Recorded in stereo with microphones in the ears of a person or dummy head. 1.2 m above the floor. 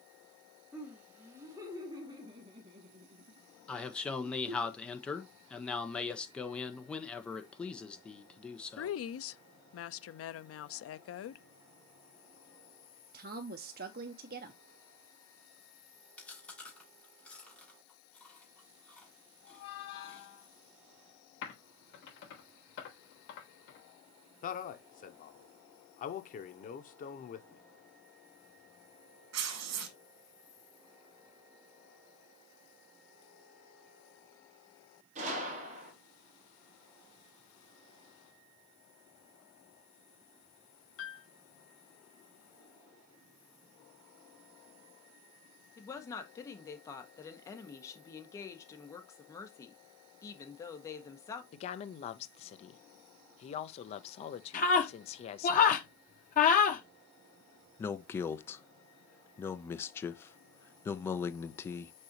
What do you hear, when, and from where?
0.7 s laughter: 5° right (ahead or behind), 3 m; by 4.7 s 50° right (ahead or behind), 2.5 m
3.7 s a man speaking: 15° left (ahead or behind), 1.0 m
8.8 s a woman speaking: 70° left (ahead or behind), 0.6 m
13.1 s a woman speaking: 40° right (ahead or behind), 0.5 m
16.2 s chewing: 15° left (ahead or behind), 3 m
19.4 s a squeak: 60° left (ahead or behind), 4 m
21.4 s typing on a keyboard: 70° left (ahead or behind), 3.5 m
24.4 s a man speaking: 40° left (ahead or behind), 0.9 m
29.3 s tearing paper: 80° right, 1.9 m
35.1 s a gunshot: 35° right (ahead or behind), 3 m
41.0 s a piano: 60° left (ahead or behind), 1.8 m
45.8 s a woman speaking: 25° left (ahead or behind), 1.4 m
51.5 s a woman speaking: 40° left (ahead or behind), 0.8 m
54.5 s a scream: 45° left (ahead or behind), 0.8 m
57.8 s a man speaking: 20° left (ahead or behind), 0.7 m